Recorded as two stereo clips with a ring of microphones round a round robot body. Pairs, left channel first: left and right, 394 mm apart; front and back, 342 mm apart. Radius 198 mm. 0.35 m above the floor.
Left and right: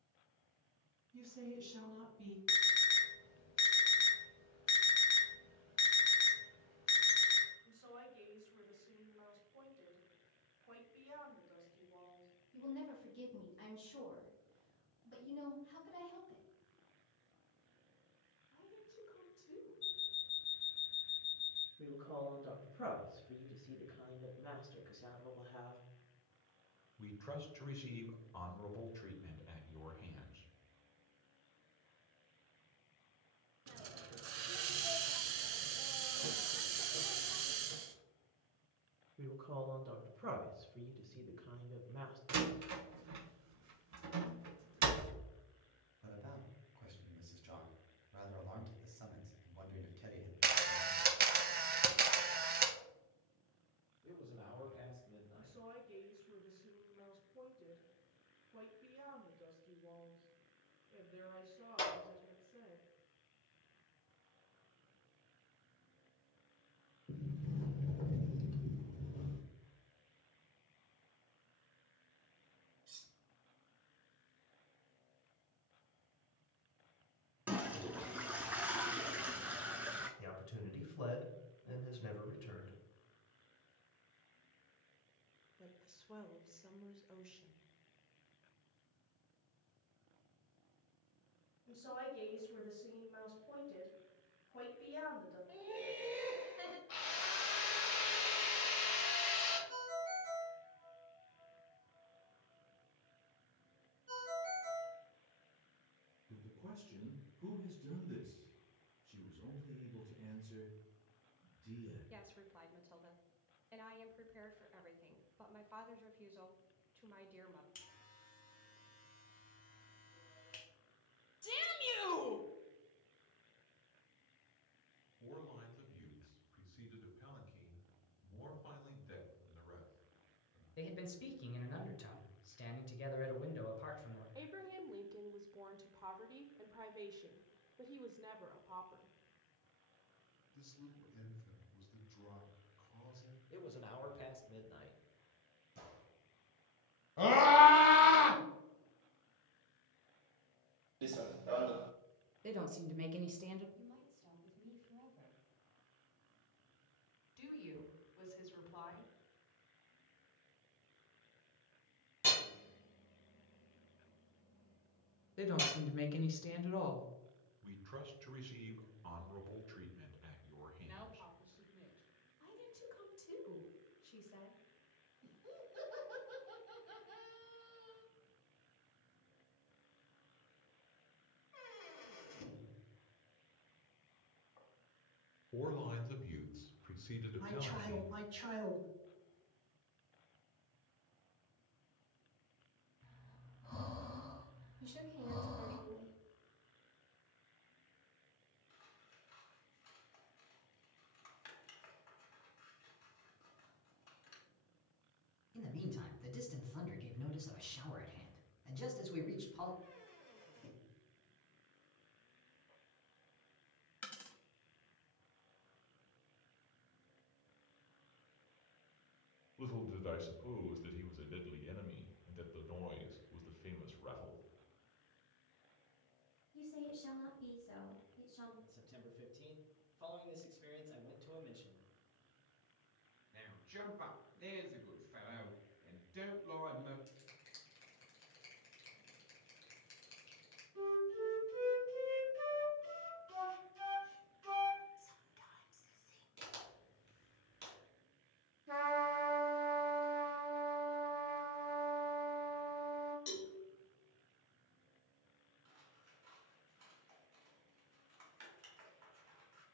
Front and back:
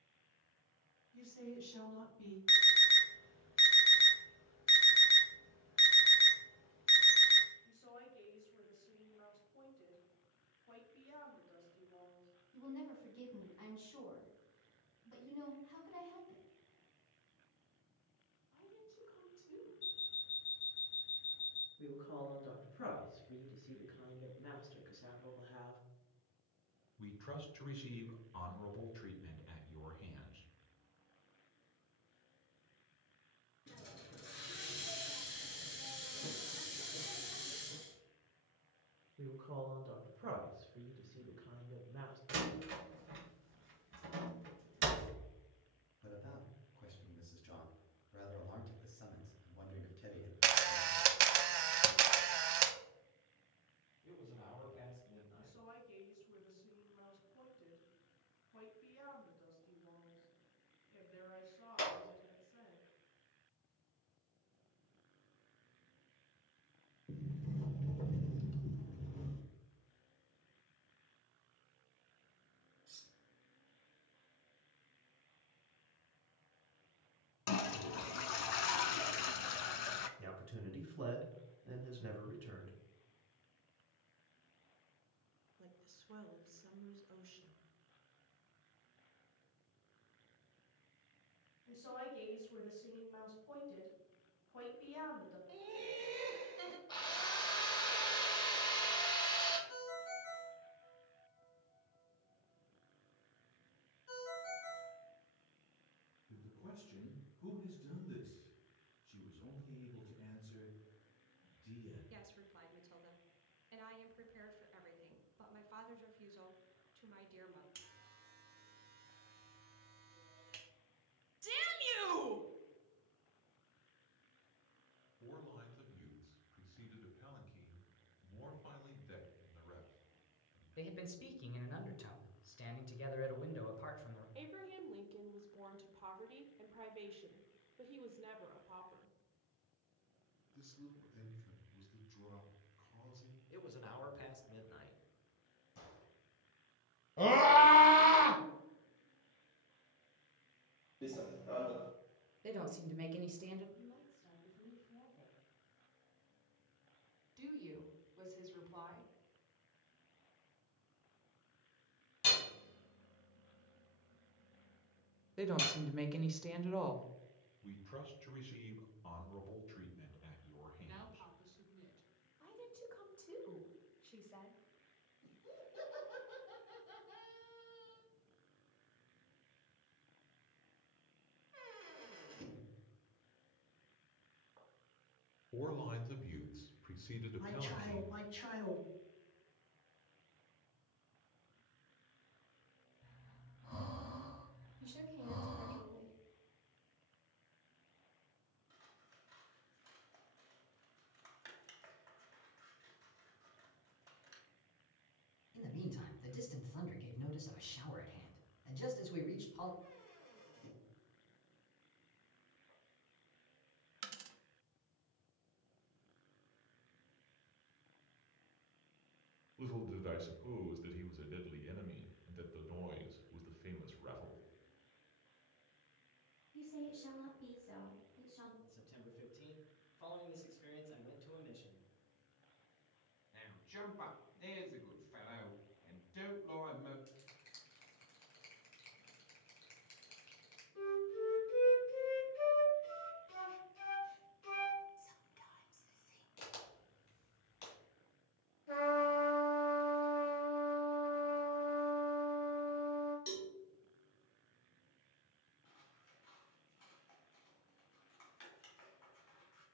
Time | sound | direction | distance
1.1 | a woman speaking | 5° right | 3.5 m
2.5 | an alarm | 40° left | 1.5 m
7.6 | a woman speaking | 55° right | 2 m
12.5 | a woman speaking | 25° left | 3.5 m
18.5 | a woman speaking | 25° left | 2.5 m
19.8 | an alarm clock | 30° left | 1.2 m
21.8 | a woman speaking | 10° left | 4 m
27.0 | a man speaking | 10° left | 1.8 m
33.7 | a hiss | 65° right | 0.8 m
39.2 | a woman speaking | 145° right | 1.1 m
42.3 | a door slam | 130° right | 1.1 m
46.0 | a man speaking | 50° right | 1.9 m
50.4 | a camera shutter | 160° right | 0.6 m
54.0 | a man speaking | 15° right | 2.5 m
55.4 | a woman speaking | 15° right | 3.5 m
61.8 | a clap | 10° left | 4 m
67.1 | a sliding door | 45° left | 1.1 m
72.9 | cutlery clinking | 125° right | 1.8 m
77.5 | a toilet flushing | 5° right | 0.7 m
80.2 | a man speaking | 125° left | 1.8 m
85.6 | a woman speaking | 175° right | 1.0 m
91.7 | a woman speaking | 25° left | 2.5 m
95.5 | laughter | 175° right | 1.4 m
96.9 | a drill | 75° left | 2 m
99.7 | a ringtone | 20° right | 2 m
106.3 | a man speaking | 20° right | 3.5 m
112.1 | a woman speaking | 175° right | 1.1 m
117.8 | a buzzer | 145° left | 0.9 m
121.4 | a shout | 160° left | 0.9 m
125.2 | a man speaking | 35° left | 2.5 m
130.8 | a man speaking | 40° left | 1.5 m
134.3 | a woman speaking | 150° right | 0.8 m
140.5 | a man speaking | 45° left | 2.5 m
143.5 | a man speaking | 20° left | 1.2 m
145.8 | a gunshot | 20° right | 3.5 m
147.2 | a scream | 65° left | 2 m
151.0 | running footsteps | 80° right | 0.6 m
152.4 | a woman speaking | 140° right | 1.1 m
153.8 | a woman speaking | 70° right | 1.7 m
157.4 | a woman speaking | 100° left | 2.5 m
162.2 | hammering | 5° left | 3.5 m
165.4 | a woman speaking | 90° left | 1.1 m
167.6 | a man speaking | 65° right | 1.3 m
170.8 | a woman speaking | 175° right | 1.4 m
172.4 | a woman speaking | 85° left | 2 m
175.2 | laughter | 40° right | 3.5 m
181.5 | a squeak | 105° left | 2 m
185.5 | a man speaking | 40° left | 1.1 m
187.4 | a man speaking | 40° right | 2.5 m
193.0 | breathing | 10° left | 1.9 m
194.8 | a woman speaking | 115° right | 2 m
198.7 | scissors | 100° left | 2.5 m
205.5 | a man speaking | straight ahead | 3 m
209.8 | a squeak | 15° left | 3.5 m
214.0 | a dropped coin | 175° left | 0.9 m
219.6 | a man speaking | 150° left | 1.4 m
226.5 | a woman speaking | 35° left | 1.9 m
228.6 | a man speaking | 10° right | 3.5 m
233.3 | a man speaking | 25° right | 3 m
237.1 | a finger snap | 30° left | 3.5 m
240.8 | a flute | 45° right | 3 m
245.0 | whispering | 50° left | 1.5 m
246.4 | a crack | 25° right | 3 m
248.7 | a trumpet | 25° right | 1.7 m
253.3 | a cowbell | 65° left | 2.5 m
255.7 | scissors | 40° right | 2.5 m